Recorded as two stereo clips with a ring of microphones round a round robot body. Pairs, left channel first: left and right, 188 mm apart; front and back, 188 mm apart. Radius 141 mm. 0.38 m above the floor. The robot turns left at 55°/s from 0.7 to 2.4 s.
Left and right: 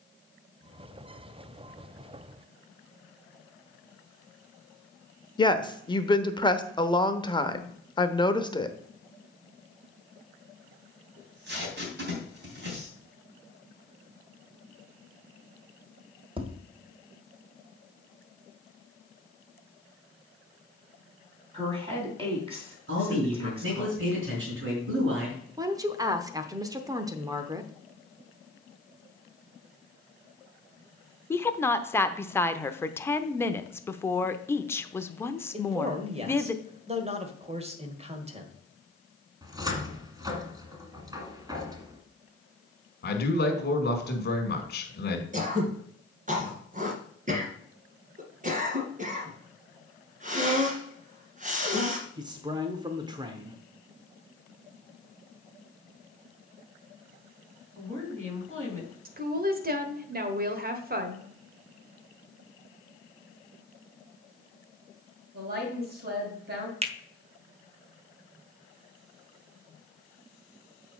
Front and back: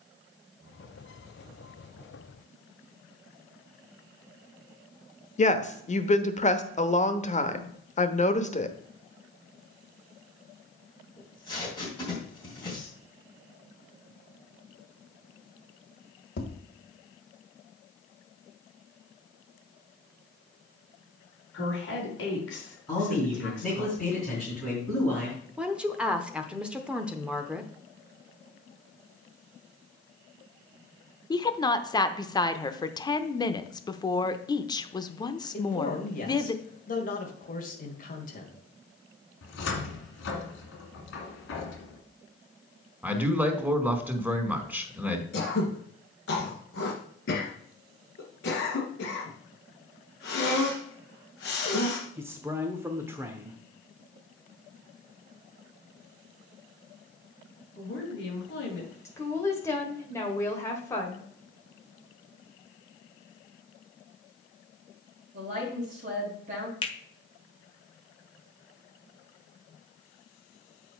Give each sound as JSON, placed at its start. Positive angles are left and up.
{"t": 5.4, "sound": "a woman speaking", "azimuth_deg": 30, "distance_m": 1.1}
{"t": 11.2, "sound": "tape being pulled", "azimuth_deg": -70, "distance_m": 3.5}
{"t": 16.4, "sound": "tapping", "azimuth_deg": -30, "distance_m": 1.4}
{"t": 21.5, "sound": "a woman speaking", "azimuth_deg": -30, "distance_m": 3.5}
{"t": 22.9, "sound": "a man speaking", "azimuth_deg": -75, "distance_m": 3.0}
{"t": 25.6, "sound": "a woman speaking", "azimuth_deg": -105, "distance_m": 0.8}
{"t": 31.3, "sound": "a woman speaking", "azimuth_deg": 30, "distance_m": 0.8}
{"t": 35.5, "sound": "a man speaking", "azimuth_deg": -40, "distance_m": 2.0}
{"t": 39.4, "sound": "a cupboard door", "azimuth_deg": -20, "distance_m": 2.0}
{"t": 43.0, "sound": "a man speaking", "azimuth_deg": 100, "distance_m": 1.9}
{"t": 45.3, "sound": "throat clearing", "azimuth_deg": -40, "distance_m": 2.0}
{"t": 52.2, "sound": "a man speaking", "azimuth_deg": -120, "distance_m": 0.9}
{"t": 57.8, "sound": "a woman speaking", "azimuth_deg": -40, "distance_m": 4.5}
{"t": 59.0, "sound": "a woman speaking", "azimuth_deg": -75, "distance_m": 1.4}
{"t": 65.3, "sound": "a woman speaking", "azimuth_deg": -130, "distance_m": 2.5}
{"t": 66.8, "sound": "a finger snap", "azimuth_deg": -50, "distance_m": 1.1}